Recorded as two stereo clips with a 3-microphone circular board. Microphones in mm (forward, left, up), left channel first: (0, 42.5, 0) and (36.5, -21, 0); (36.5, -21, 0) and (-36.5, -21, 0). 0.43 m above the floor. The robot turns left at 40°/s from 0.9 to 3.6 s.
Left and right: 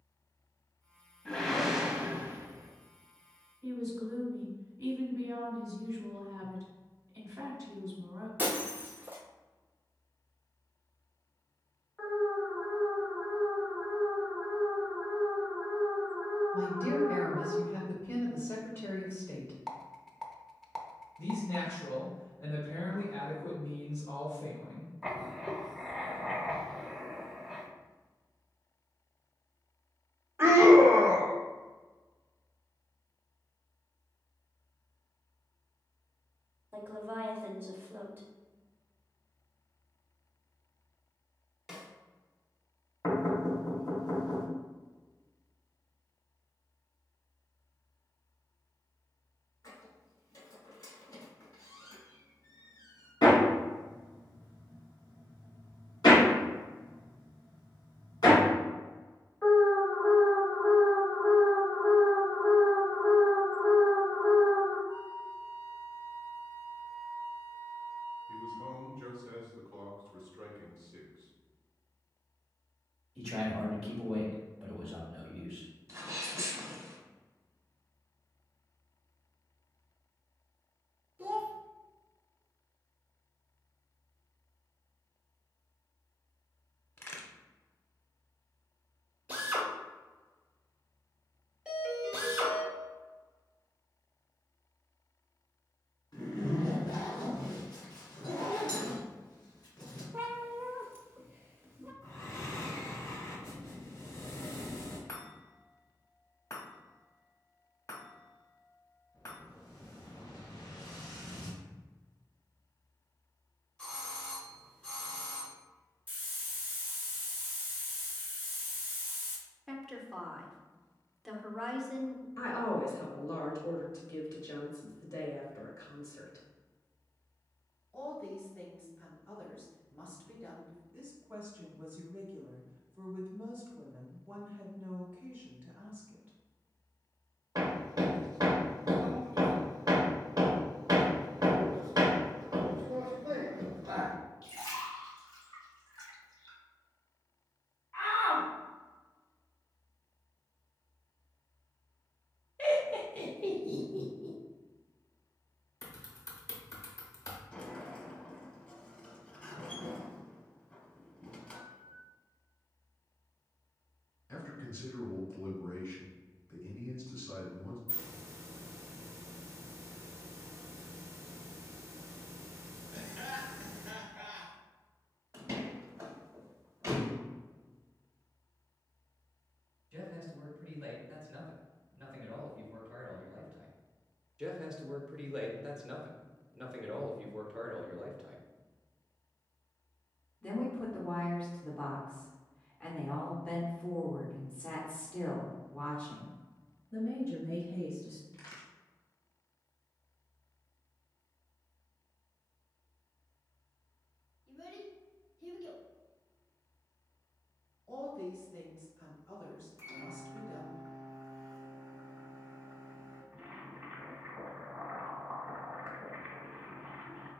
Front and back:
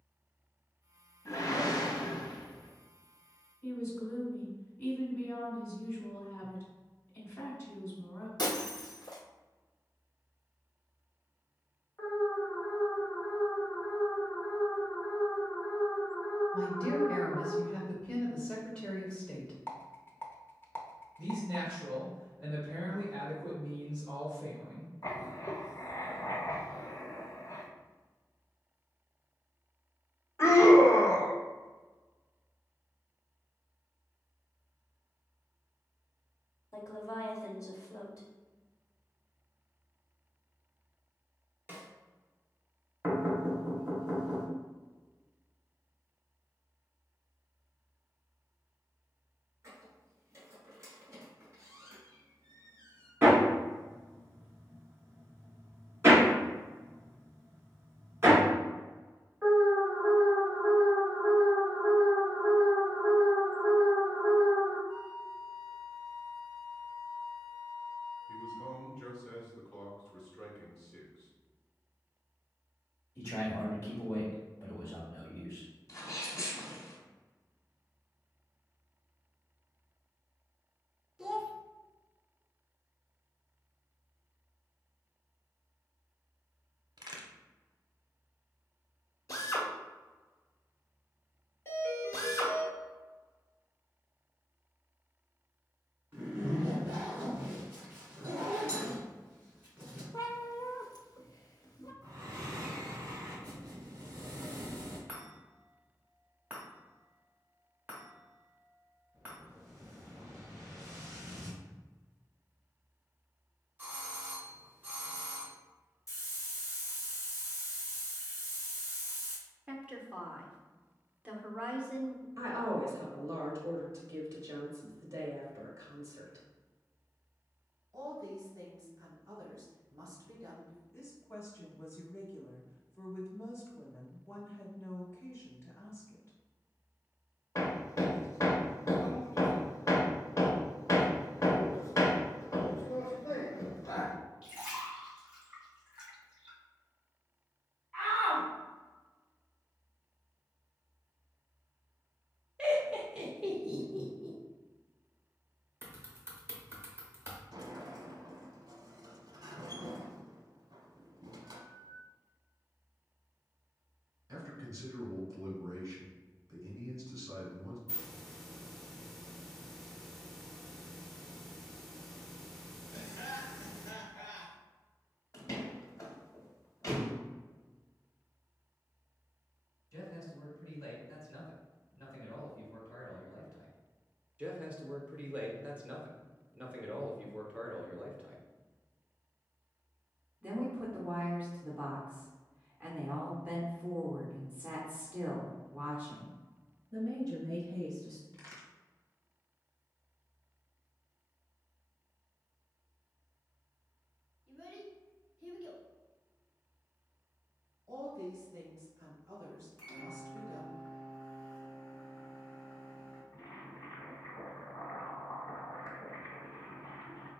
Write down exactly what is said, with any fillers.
He was gloomy, even beyond his usual habit. In fact, he was morose. My dear Aramis, you have the pin of the Secretary of State. These natural and apparently adequate means all failing, like leviathans afloat. Home just as the clocks were striking six. He tried hard to keep awake, but it was of no use. Chapter five. The Horizon. I always have a large order to give to Johnson's the day after a concert. All these things and others must be done. This question was irregular, for with most women one had no occasion to ask it. After considerable deliberation, the Indians decided once... Jeff has to work pretty late, that's nothing. Nothing at all if you've worked hard all your lifetime. Jeff has to work pretty late, that's nothing. Nothing at all if you've worked hard all your lifetime. Then we put the wires to the box, and they all bent forward and sat still, watching. The Major made haste to... You ready? Here we go. All these things and others must be done.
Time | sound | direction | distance
1.2 | a whoosh | 40° left | 0.6 m
3.6 | a woman speaking | 50° right | 1.5 m
8.4 | breaking glass | 5° left | 1.1 m
12.0 | an alarm | 40° left | 1.3 m
16.5 | a woman speaking | 85° left | 1.2 m
19.7 | a rattle | 35° left | 0.6 m
21.2 | a man speaking | 120° left | 1.8 m
25.0 | writing | 25° left | 0.7 m
30.4 | a scream | 20° right | 1.2 m
36.7 | a woman speaking | 5° right | 1.3 m
41.7 | a snare drum | 145° right | 1.2 m
43.0 | knocking | 125° left | 2.0 m
49.6 | a squeak | 140° left | 1.6 m
53.2 | hammering | 125° left | 1.8 m
59.4 | an alarm | 155° left | 1.5 m
64.9 | a flute | 90° left | 1.6 m
68.3 | a man speaking | 80° right | 1.5 m
73.2 | a man speaking | 25° left | 1.4 m
75.9 | a sneeze | 30° right | 1.3 m
81.2 | a child speaking | 100° right | 0.8 m
87.0 | a crack | 175° left | 0.6 m
89.3 | a drill | straight ahead | 1.2 m
91.7 | a doorbell | 5° left | 1.5 m
96.1 | a zipper | 120° left | 1.7 m
100.1 | a cat meowing | 5° right | 0.7 m
102.0 | breathing | 155° left | 1.3 m
105.1 | a chime | 120° left | 1.3 m
109.1 | an explosion | 130° left | 1.9 m
113.8 | a doorbell | 165° left | 1.6 m
116.1 | a hiss | straight ahead | 1.2 m
119.7 | a woman speaking | 145° right | 0.7 m
122.4 | a woman speaking | 145° left | 1.3 m
127.9 | a woman speaking | 165° left | 1.3 m
130.9 | a woman speaking | 10° right | 1.1 m
137.6 | hammering | 40° right | 0.6 m
144.4 | a splash | 110° left | 1.8 m
147.9 | a shout | 90° left | 1.6 m
152.6 | laughter | 125° left | 0.7 m
155.8 | typing on a keyboard | 135° left | 0.9 m
157.5 | a sliding door | 170° right | 0.8 m
164.3 | a man speaking | 160° left | 1.8 m
167.9 | a hiss | 80° right | 0.6 m
172.9 | laughter | 5° right | 1.8 m
175.3 | a door slam | 25° right | 1.3 m
179.9 | a man speaking | 5° left | 1.7 m
184.4 | a man speaking | 130° right | 0.8 m
190.4 | a woman speaking | 160° left | 1.0 m
196.9 | a woman speaking | 160° left | 1.9 m
198.3 | a crack | 140° left | 1.5 m
204.5 | a child speaking | 110° left | 1.8 m
207.9 | a woman speaking | 150° left | 1.9 m
209.8 | a microwave | 50° right | 1.5 m
213.3 | boiling | straight ahead | 1.6 m